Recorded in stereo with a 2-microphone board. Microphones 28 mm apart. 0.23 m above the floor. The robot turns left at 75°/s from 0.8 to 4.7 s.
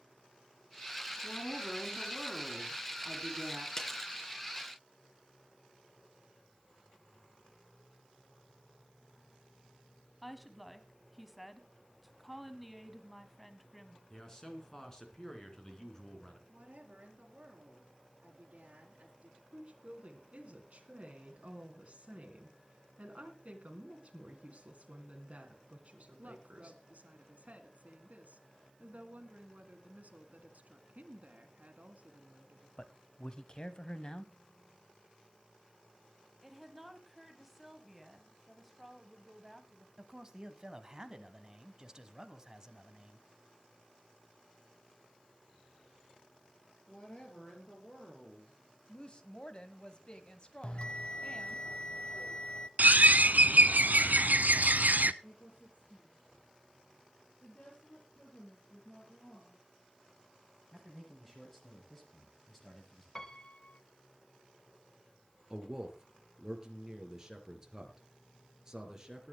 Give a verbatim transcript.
Whatever in the world, I began. I should like, he said, to call in the aid of my friend Grim. They are so far superior to the usual relic. Whatever in the world, I began as did. Bridge building is a trade all the same, and I think a much more useless one than that of butchers or Luck bakers. Rubbed the side of his head at seeing this, as though wondering whether the missile that had struck him there had also been loaded. But would he care for her now? It had not occurred to Sylvia that Estrella would go after the... Of course, the other fellow had another name, just as Ruggles has another name. Whatever in the world. Moose Morden was big and strong, and... The desolate wilderness was not long. After making a short stay at this point, he started for his boat. A wolf, lurking near the shepherd's hut, saw the shepherd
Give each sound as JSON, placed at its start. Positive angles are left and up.
{"t": 1.2, "sound": "a woman speaking", "azimuth_deg": 80, "distance_m": 2.5}
{"t": 3.8, "sound": "a clap", "side_deg": 25, "distance_m": 3.0}
{"t": 10.2, "sound": "a woman speaking", "side_deg": 0, "distance_m": 1.3}
{"t": 14.1, "sound": "a man speaking", "side_deg": 20, "distance_m": 3.5}
{"t": 16.5, "sound": "a woman speaking", "side_deg": -50, "distance_m": 4.5}
{"t": 19.5, "sound": "a woman speaking", "side_deg": -45, "distance_m": 2.5}
{"t": 26.2, "sound": "a woman speaking", "side_deg": -60, "distance_m": 2.0}
{"t": 32.8, "sound": "a man speaking", "side_deg": 30, "distance_m": 1.1}
{"t": 36.4, "sound": "a woman speaking", "side_deg": -5, "distance_m": 1.8}
{"t": 40.0, "sound": "a man speaking", "side_deg": -25, "distance_m": 1.3}
{"t": 46.9, "sound": "a woman speaking", "side_deg": 30, "distance_m": 4.5}
{"t": 48.9, "sound": "a woman speaking", "side_deg": 30, "distance_m": 1.6}
{"t": 50.6, "sound": "a bell", "side_deg": 35, "distance_m": 0.5}
{"t": 52.8, "sound": "a bird", "side_deg": -70, "distance_m": 0.5}
{"t": 55.2, "sound": "a woman speaking", "side_deg": 65, "distance_m": 5.0}
{"t": 60.7, "sound": "a man speaking", "side_deg": 5, "distance_m": 9.0}
{"t": 63.1, "sound": "a piano", "side_deg": 25, "distance_m": 1.1}
{"t": 65.5, "sound": "a man speaking", "side_deg": -20, "distance_m": 3.0}